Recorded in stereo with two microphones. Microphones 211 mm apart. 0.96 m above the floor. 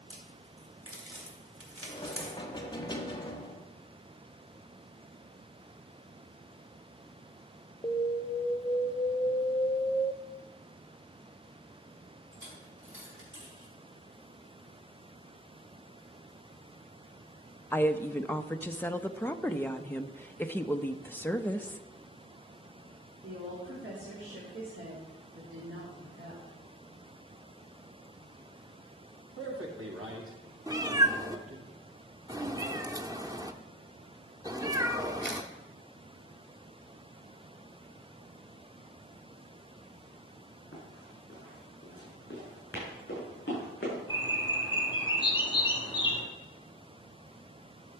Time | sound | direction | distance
0.1 | a crack | 85° right | 2.5 m
1.9 | knocking | 20° left (ahead or behind) | 1.3 m
7.8 | an alarm | 25° left (ahead or behind) | 0.5 m
12.3 | a dropped coin | 65° right (ahead or behind) | 3.5 m
17.7 | a woman speaking | 10° left (ahead or behind) | 0.6 m
23.2 | a woman speaking | 60° right (ahead or behind) | 2.5 m
29.4 | a man speaking | 75° right (ahead or behind) | 2 m
30.7 | a cat meowing | 15° right (ahead or behind) | 0.6 m
35.2 | a camera shutter | 55° right (ahead or behind) | 1.4 m
40.7 | running footsteps | 50° left (ahead or behind) | 4 m
44.1 | a bird | 20° left (ahead or behind) | 2.0 m